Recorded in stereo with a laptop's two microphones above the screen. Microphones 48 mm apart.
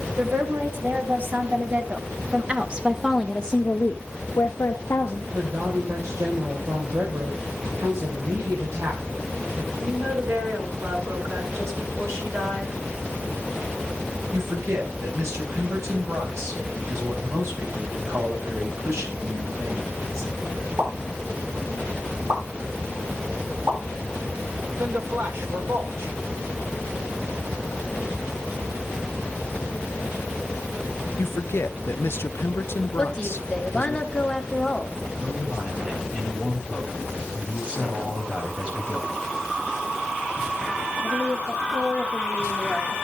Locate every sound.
0.2 s a woman speaking: 55° right (ahead or behind), 2.5 m; by 5.2 s 80° left, 1.4 m
5.3 s a woman speaking: 85° right, 3.5 m
9.8 s a woman speaking: 80° right, 7.5 m
14.3 s a man speaking: 80° right, 6.5 m
20.8 s a pop: 65° right (ahead or behind), 9.5 m
24.8 s a man speaking: 65° right (ahead or behind), 2.5 m
31.2 s a man speaking: 60° left (ahead or behind), 0.6 m
33.0 s a woman speaking: 15° left (ahead or behind), 1.7 m
35.1 s a man speaking: 25° right (ahead or behind), 4 m
41.0 s a woman speaking: 35° right (ahead or behind), 3 m